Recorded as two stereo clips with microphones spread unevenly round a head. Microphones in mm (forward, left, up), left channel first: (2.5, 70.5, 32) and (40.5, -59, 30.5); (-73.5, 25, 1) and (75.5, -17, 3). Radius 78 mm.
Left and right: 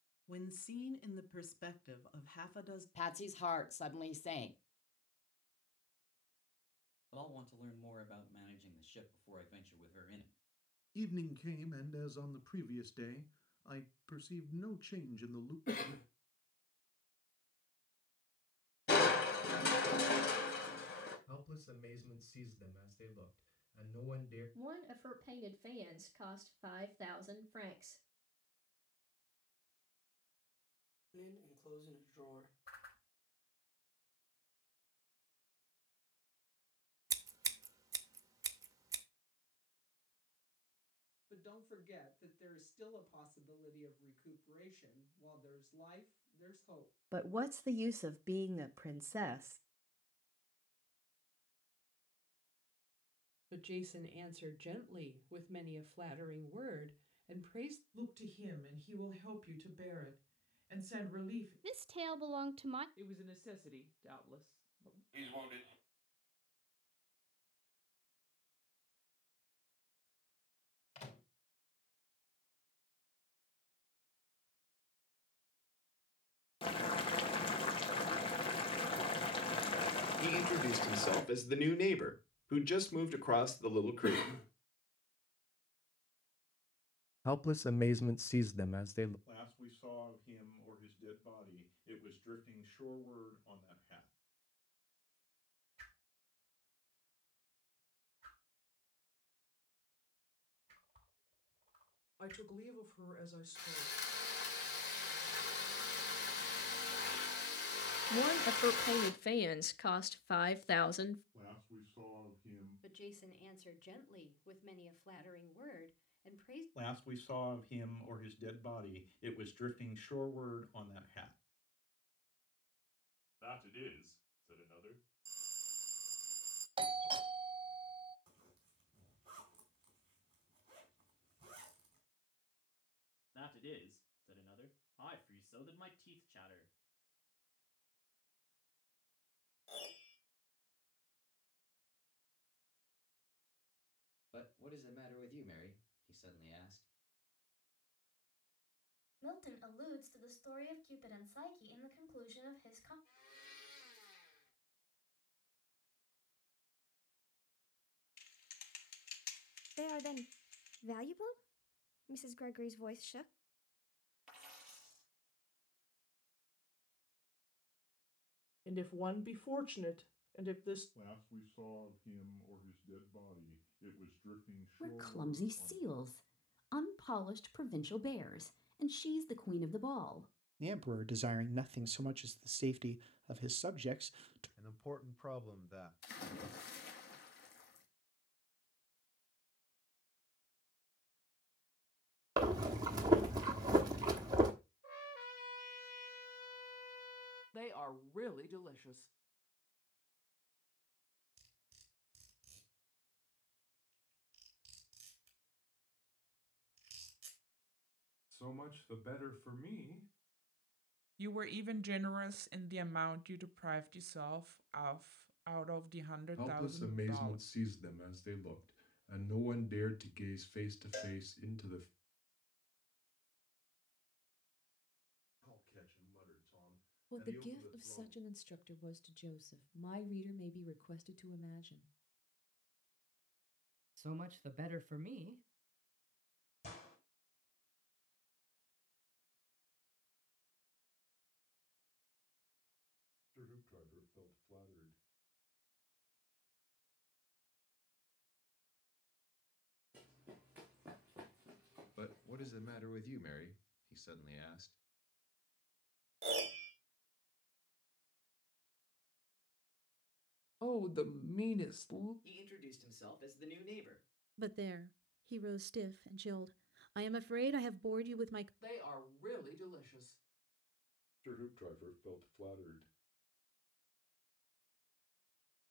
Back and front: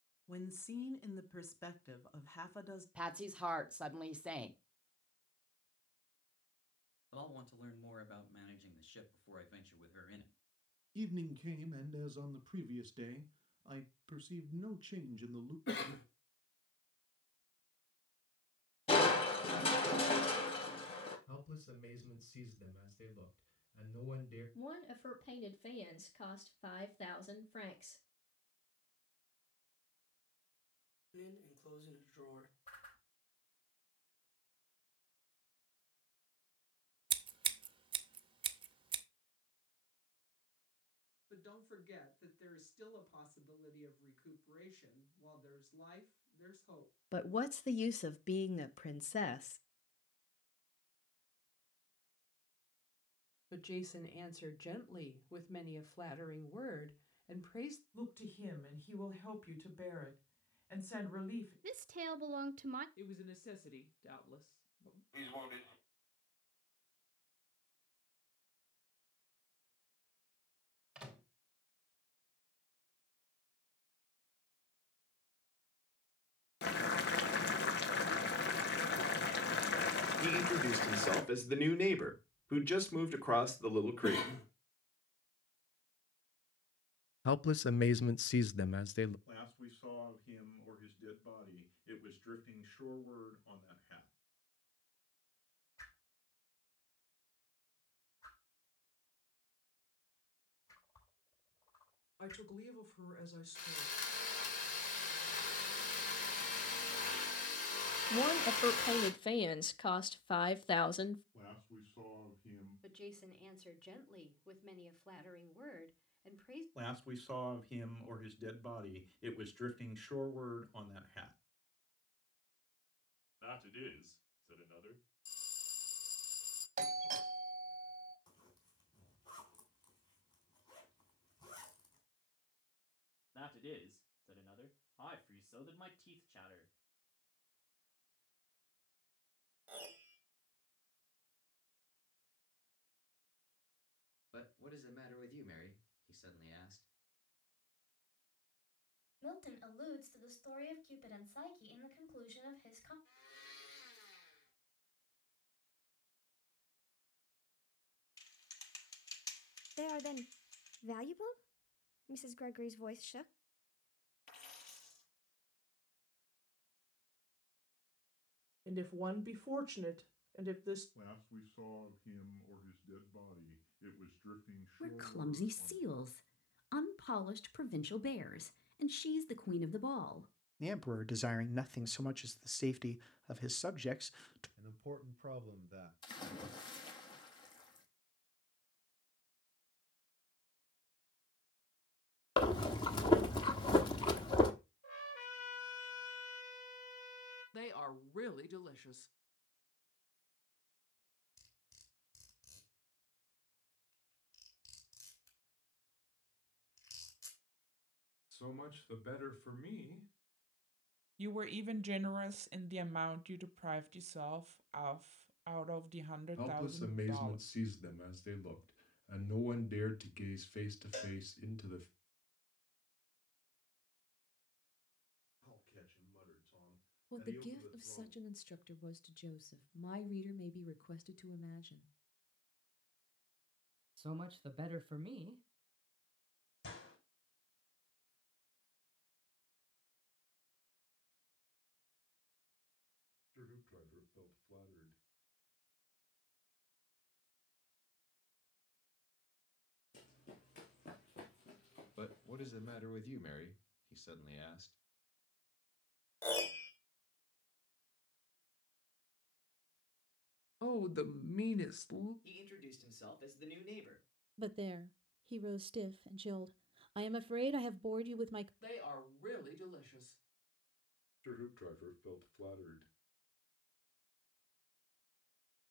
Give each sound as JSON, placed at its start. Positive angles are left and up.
{"t": 0.3, "sound": "a woman speaking", "azimuth_deg": 90, "distance_m": 1.6}
{"t": 3.0, "sound": "a woman speaking", "azimuth_deg": 65, "distance_m": 1.0}
{"t": 7.1, "sound": "a man speaking", "azimuth_deg": 155, "distance_m": 2.0}
{"t": 10.9, "sound": "a man speaking", "azimuth_deg": 45, "distance_m": 1.9}
{"t": 15.7, "sound": "a cough", "azimuth_deg": 145, "distance_m": 1.7}
{"t": 18.9, "sound": "crushing", "azimuth_deg": 110, "distance_m": 3.0}
{"t": 21.3, "sound": "a man speaking", "azimuth_deg": 125, "distance_m": 6.5}
{"t": 24.6, "sound": "a woman speaking", "azimuth_deg": -145, "distance_m": 1.4}
{"t": 31.1, "sound": "a drawer", "azimuth_deg": 170, "distance_m": 2.0}
{"t": 32.7, "sound": "a whoosh", "azimuth_deg": 120, "distance_m": 5.0}
{"t": 37.1, "sound": "scissors", "azimuth_deg": -30, "distance_m": 0.7}
{"t": 41.3, "sound": "a woman speaking", "azimuth_deg": 145, "distance_m": 4.0}
{"t": 47.1, "sound": "a woman speaking", "azimuth_deg": -150, "distance_m": 0.7}
{"t": 53.5, "sound": "a woman speaking", "azimuth_deg": -125, "distance_m": 1.5}
{"t": 57.9, "sound": "a woman speaking", "azimuth_deg": -120, "distance_m": 3.5}
{"t": 61.6, "sound": "a woman speaking", "azimuth_deg": -40, "distance_m": 0.5}
{"t": 63.0, "sound": "a woman speaking", "azimuth_deg": -160, "distance_m": 1.2}
{"t": 65.1, "sound": "a man speaking", "azimuth_deg": -125, "distance_m": 4.0}
{"t": 71.0, "sound": "a microwave", "azimuth_deg": 70, "distance_m": 2.5}
{"t": 76.6, "sound": "boiling", "azimuth_deg": 155, "distance_m": 1.4}
{"t": 80.2, "sound": "a man speaking", "azimuth_deg": 85, "distance_m": 2.5}
{"t": 84.0, "sound": "a cough", "azimuth_deg": 110, "distance_m": 3.5}
{"t": 87.2, "sound": "a man speaking", "azimuth_deg": 180, "distance_m": 0.5}
{"t": 89.3, "sound": "a man speaking", "azimuth_deg": 165, "distance_m": 5.5}
{"t": 95.8, "sound": "a whoosh", "azimuth_deg": -125, "distance_m": 3.5}
{"t": 102.2, "sound": "a woman speaking", "azimuth_deg": 140, "distance_m": 6.0}
{"t": 103.5, "sound": "sawing", "azimuth_deg": 125, "distance_m": 2.5}
{"t": 108.1, "sound": "a woman speaking", "azimuth_deg": 100, "distance_m": 0.8}
{"t": 111.3, "sound": "a man speaking", "azimuth_deg": -145, "distance_m": 3.5}
{"t": 112.8, "sound": "a woman speaking", "azimuth_deg": 80, "distance_m": 2.5}
{"t": 116.8, "sound": "a man speaking", "azimuth_deg": 75, "distance_m": 3.0}
{"t": 123.4, "sound": "a man speaking", "azimuth_deg": 180, "distance_m": 6.0}
{"t": 125.2, "sound": "a bell", "azimuth_deg": -140, "distance_m": 0.5}
{"t": 126.8, "sound": "a doorbell", "azimuth_deg": -40, "distance_m": 0.8}
{"t": 128.3, "sound": "a zipper", "azimuth_deg": -130, "distance_m": 4.0}
{"t": 133.3, "sound": "a man speaking", "azimuth_deg": 90, "distance_m": 1.6}
{"t": 139.7, "sound": "a piano", "azimuth_deg": 65, "distance_m": 2.5}
{"t": 144.3, "sound": "a man speaking", "azimuth_deg": 155, "distance_m": 4.0}
{"t": 149.2, "sound": "a woman speaking", "azimuth_deg": 125, "distance_m": 6.5}
{"t": 153.1, "sound": "a blender", "azimuth_deg": 140, "distance_m": 4.5}
{"t": 158.2, "sound": "typing on a keyboard", "azimuth_deg": 95, "distance_m": 1.7}
{"t": 159.8, "sound": "a woman speaking", "azimuth_deg": 125, "distance_m": 0.6}
{"t": 164.3, "sound": "a dropped coin", "azimuth_deg": -160, "distance_m": 6.5}
{"t": 168.7, "sound": "a woman speaking", "azimuth_deg": 50, "distance_m": 1.0}
{"t": 170.9, "sound": "a man speaking", "azimuth_deg": 160, "distance_m": 1.8}
{"t": 174.8, "sound": "a woman speaking", "azimuth_deg": 165, "distance_m": 0.9}
{"t": 180.6, "sound": "a man speaking", "azimuth_deg": -110, "distance_m": 0.7}
{"t": 184.6, "sound": "a man speaking", "azimuth_deg": 20, "distance_m": 0.8}
{"t": 186.0, "sound": "a splash", "azimuth_deg": 100, "distance_m": 1.5}
{"t": 192.4, "sound": "breathing", "azimuth_deg": -140, "distance_m": 1.1}
{"t": 194.8, "sound": "a trumpet", "azimuth_deg": 125, "distance_m": 6.0}
{"t": 197.5, "sound": "a woman speaking", "azimuth_deg": -175, "distance_m": 0.9}
{"t": 201.4, "sound": "cutlery clinking", "azimuth_deg": -125, "distance_m": 3.0}
{"t": 208.3, "sound": "a man speaking", "azimuth_deg": 180, "distance_m": 3.5}
{"t": 211.2, "sound": "a woman speaking", "azimuth_deg": -70, "distance_m": 0.7}
{"t": 216.4, "sound": "a man speaking", "azimuth_deg": 125, "distance_m": 3.0}
{"t": 220.9, "sound": "a cowbell", "azimuth_deg": 120, "distance_m": 2.5}
{"t": 225.4, "sound": "a man speaking", "azimuth_deg": 125, "distance_m": 4.5}
{"t": 227.1, "sound": "a woman speaking", "azimuth_deg": 135, "distance_m": 1.2}
{"t": 234.0, "sound": "a man speaking", "azimuth_deg": -70, "distance_m": 1.0}
{"t": 236.6, "sound": "a gunshot", "azimuth_deg": 155, "distance_m": 6.0}
{"t": 243.3, "sound": "a man speaking", "azimuth_deg": 175, "distance_m": 6.0}
{"t": 249.9, "sound": "running footsteps", "azimuth_deg": -155, "distance_m": 3.5}
{"t": 252.0, "sound": "a man speaking", "azimuth_deg": 110, "distance_m": 1.6}
{"t": 256.2, "sound": "a piano", "azimuth_deg": -120, "distance_m": 2.0}
{"t": 260.6, "sound": "a woman speaking", "azimuth_deg": 160, "distance_m": 1.2}
{"t": 262.2, "sound": "a man speaking", "azimuth_deg": 130, "distance_m": 4.0}
{"t": 264.4, "sound": "a woman speaking", "azimuth_deg": -75, "distance_m": 0.5}
{"t": 268.6, "sound": "a woman speaking", "azimuth_deg": 130, "distance_m": 6.0}
{"t": 271.2, "sound": "a man speaking", "azimuth_deg": 160, "distance_m": 5.0}